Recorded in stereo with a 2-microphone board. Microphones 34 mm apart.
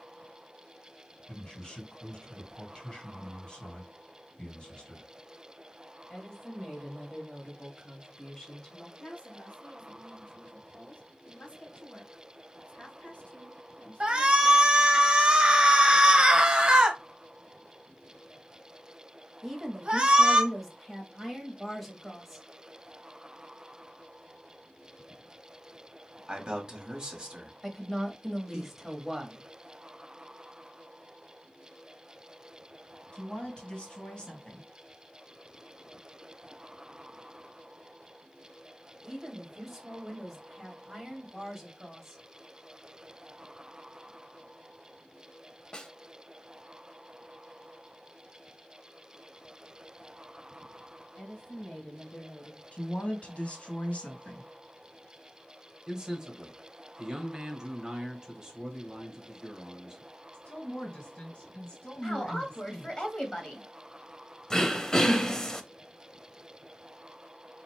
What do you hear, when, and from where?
1.3 s a man speaking: 25° left (ahead or behind), 2.5 m
6.1 s a woman speaking: 20° left (ahead or behind), 1.4 m
9.0 s a woman speaking: 40° left (ahead or behind), 1.7 m
14.0 s a shout: 30° right (ahead or behind), 1.0 m
19.4 s a woman speaking: 5° right (ahead or behind), 1.0 m
26.3 s a man speaking: 20° right (ahead or behind), 1.4 m
27.6 s a woman speaking: 5° right (ahead or behind), 1.1 m
33.1 s a woman speaking: 30° left (ahead or behind), 2.5 m
39.0 s a woman speaking: 10° right (ahead or behind), 1.6 m
45.7 s a snare drum: 25° left (ahead or behind), 0.5 m
51.2 s a woman speaking: 40° left (ahead or behind), 1.2 m
52.7 s a woman speaking: 45° left (ahead or behind), 1.9 m
55.9 s a man speaking: 20° right (ahead or behind), 1.3 m
60.3 s a woman speaking: 30° left (ahead or behind), 2.5 m
62.0 s a woman speaking: 25° left (ahead or behind), 1.1 m
64.5 s throat clearing: 20° left (ahead or behind), 0.6 m